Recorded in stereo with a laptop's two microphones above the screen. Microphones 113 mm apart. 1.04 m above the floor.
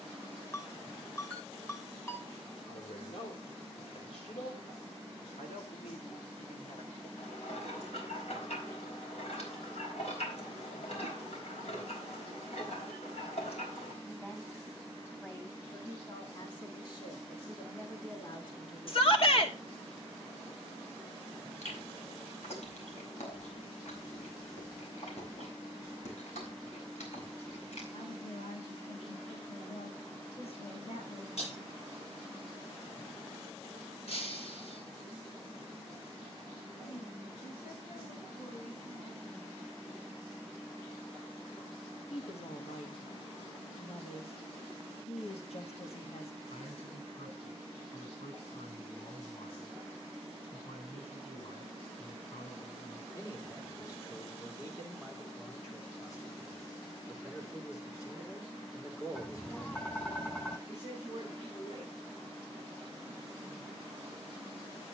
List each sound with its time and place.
0.5 s a ringtone: 25° left (ahead or behind), 5.5 m
2.7 s a man speaking: 70° left (ahead or behind), 3 m
5.4 s a woman speaking: 80° left, 2 m
7.2 s dishes clattering: 70° left (ahead or behind), 4.5 m
14.0 s a woman speaking: 25° left (ahead or behind), 6.5 m
15.7 s a woman speaking: 45° left (ahead or behind), 1.8 m
18.9 s a shout: 55° left (ahead or behind), 2.5 m
21.6 s chewing: 80° left, 5 m
27.9 s a woman speaking: 60° left (ahead or behind), 9 m
31.4 s breaking glass: 75° left (ahead or behind), 8.5 m
34.1 s breaking glass: 65° left (ahead or behind), 9.5 m
36.8 s a woman speaking: 60° left (ahead or behind), 6 m
42.1 s a woman speaking: 65° left (ahead or behind), 1.4 m
46.5 s a man speaking: 70° left (ahead or behind), 9.5 m
53.1 s a man speaking: 30° left (ahead or behind), 5 m
59.1 s tapping: 15° left (ahead or behind), 4 m
60.7 s a man speaking: 85° left, 6.5 m